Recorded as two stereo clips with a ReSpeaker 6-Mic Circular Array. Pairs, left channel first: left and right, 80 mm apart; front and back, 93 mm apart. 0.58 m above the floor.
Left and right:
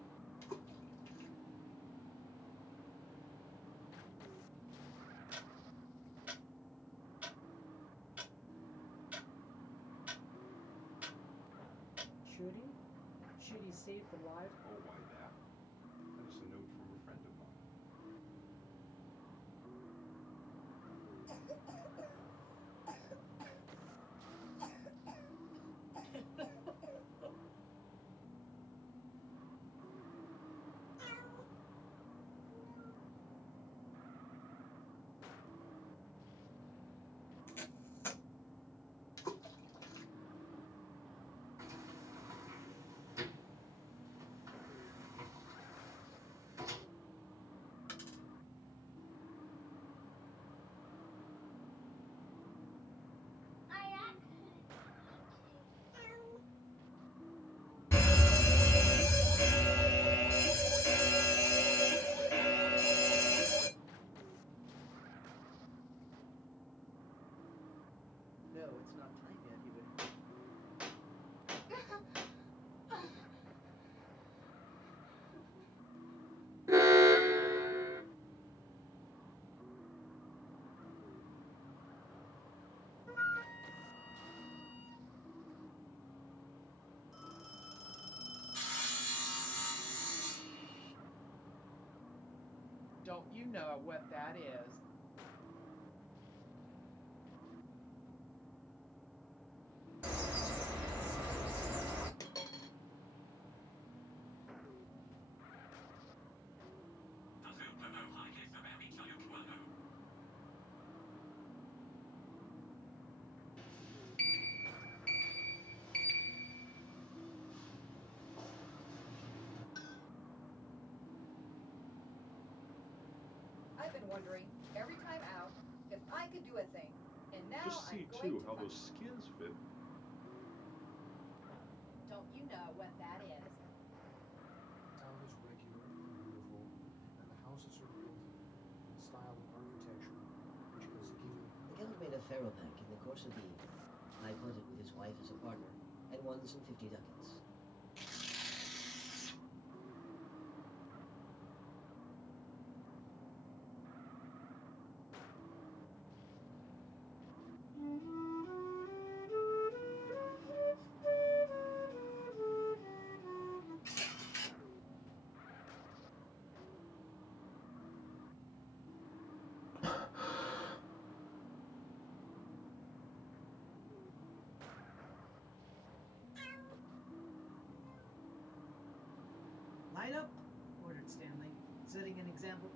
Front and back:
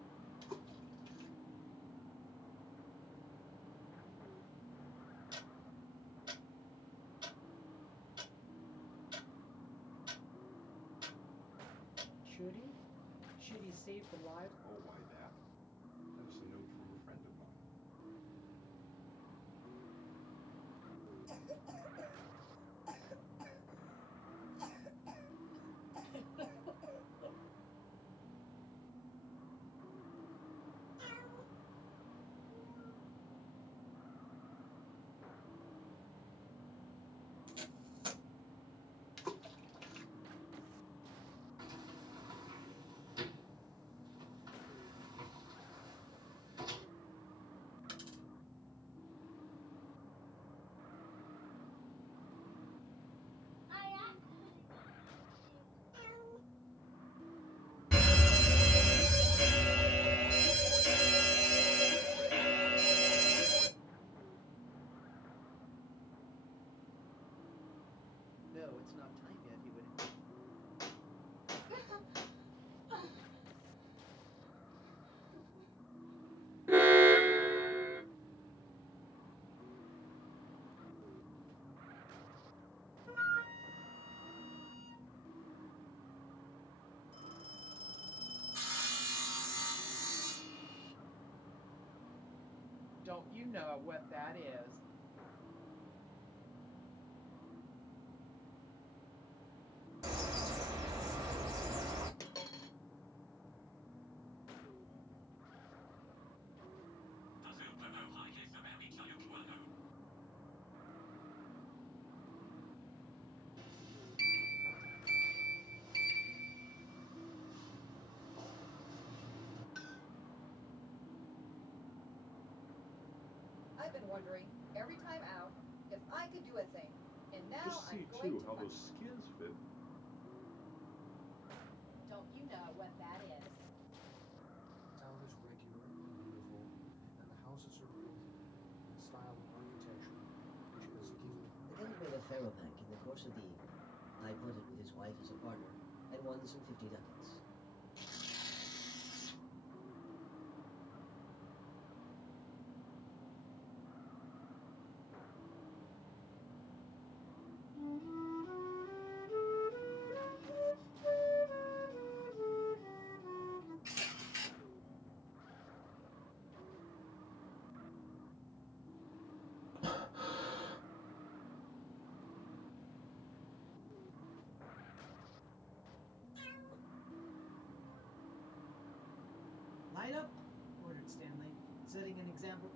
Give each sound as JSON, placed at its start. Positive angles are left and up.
{"t": 0.4, "sound": "a splash", "azimuth_deg": 145, "distance_m": 1.8}
{"t": 5.3, "sound": "ticking", "azimuth_deg": -160, "distance_m": 0.7}
{"t": 12.2, "sound": "a woman speaking", "azimuth_deg": 70, "distance_m": 0.8}
{"t": 14.6, "sound": "a man speaking", "azimuth_deg": -175, "distance_m": 1.0}
{"t": 21.3, "sound": "a cough", "azimuth_deg": 115, "distance_m": 0.7}
{"t": 26.0, "sound": "a giggle", "azimuth_deg": -5, "distance_m": 0.9}
{"t": 31.0, "sound": "a cat meowing", "azimuth_deg": 145, "distance_m": 1.7}
{"t": 37.5, "sound": "tape being pulled", "azimuth_deg": 150, "distance_m": 0.6}
{"t": 39.2, "sound": "a splash", "azimuth_deg": 90, "distance_m": 0.8}
{"t": 41.6, "sound": "a sliding door", "azimuth_deg": -140, "distance_m": 0.5}
{"t": 47.9, "sound": "a dropped coin", "azimuth_deg": 150, "distance_m": 0.8}
{"t": 53.7, "sound": "a child speaking", "azimuth_deg": -170, "distance_m": 1.3}
{"t": 55.9, "sound": "a cat meowing", "azimuth_deg": -140, "distance_m": 1.0}
{"t": 57.9, "sound": "a fire alarm", "azimuth_deg": 85, "distance_m": 1.8}
{"t": 68.5, "sound": "a man speaking", "azimuth_deg": -105, "distance_m": 0.7}
{"t": 70.0, "sound": "a gunshot", "azimuth_deg": -20, "distance_m": 0.6}
{"t": 71.7, "sound": "a gasp", "azimuth_deg": 180, "distance_m": 1.0}
{"t": 76.7, "sound": "an alarm", "azimuth_deg": -120, "distance_m": 0.5}
{"t": 83.1, "sound": "a flute", "azimuth_deg": 125, "distance_m": 1.1}
{"t": 87.1, "sound": "a phone ringing", "azimuth_deg": -175, "distance_m": 1.0}
{"t": 88.5, "sound": "sawing", "azimuth_deg": 155, "distance_m": 1.5}
{"t": 93.0, "sound": "a woman speaking", "azimuth_deg": 140, "distance_m": 0.7}
{"t": 100.0, "sound": "a bird", "azimuth_deg": -155, "distance_m": 1.9}
{"t": 102.2, "sound": "a dropped coin", "azimuth_deg": 50, "distance_m": 0.9}
{"t": 107.4, "sound": "whispering", "azimuth_deg": 165, "distance_m": 2.0}
{"t": 113.6, "sound": "a sliding door", "azimuth_deg": 160, "distance_m": 0.9}
{"t": 119.8, "sound": "a clink", "azimuth_deg": 95, "distance_m": 1.1}
{"t": 123.8, "sound": "a woman speaking", "azimuth_deg": 155, "distance_m": 2.0}
{"t": 127.6, "sound": "a man speaking", "azimuth_deg": 10, "distance_m": 0.7}
{"t": 132.1, "sound": "a woman speaking", "azimuth_deg": 155, "distance_m": 1.6}
{"t": 135.0, "sound": "a man speaking", "azimuth_deg": 150, "distance_m": 1.9}
{"t": 141.7, "sound": "a man speaking", "azimuth_deg": 10, "distance_m": 1.1}
{"t": 148.0, "sound": "tearing paper", "azimuth_deg": 0, "distance_m": 0.5}
{"t": 157.7, "sound": "a flute", "azimuth_deg": 45, "distance_m": 0.9}
{"t": 163.8, "sound": "a camera shutter", "azimuth_deg": 130, "distance_m": 1.1}
{"t": 169.8, "sound": "breathing", "azimuth_deg": 165, "distance_m": 1.0}
{"t": 176.3, "sound": "a cat meowing", "azimuth_deg": 0, "distance_m": 0.8}
{"t": 179.9, "sound": "a man speaking", "azimuth_deg": -145, "distance_m": 1.8}